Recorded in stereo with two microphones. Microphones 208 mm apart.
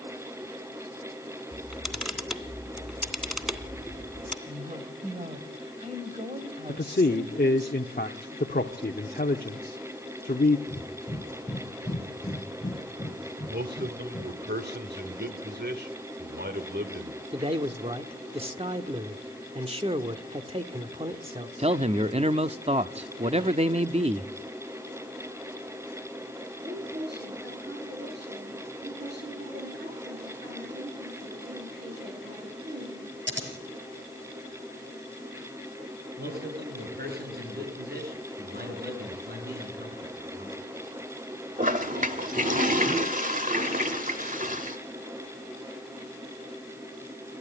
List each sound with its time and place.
1.5 s a camera shutter: centre (ahead or behind), 2.5 m
4.5 s a woman speaking: 35° right (ahead or behind), 3 m
6.7 s a man speaking: 45° left (ahead or behind), 1.0 m
10.7 s breathing: 15° left (ahead or behind), 3.5 m
13.5 s a man speaking: 55° right (ahead or behind), 2.5 m
17.3 s a man speaking: 30° right (ahead or behind), 1.1 m
21.6 s a man speaking: 30° right (ahead or behind), 0.7 m
26.6 s a woman speaking: 55° right (ahead or behind), 10 m
33.3 s scissors: 65° right (ahead or behind), 4.5 m
36.2 s a man speaking: 50° right (ahead or behind), 7.5 m
41.6 s a toilet flushing: 40° right (ahead or behind), 1.6 m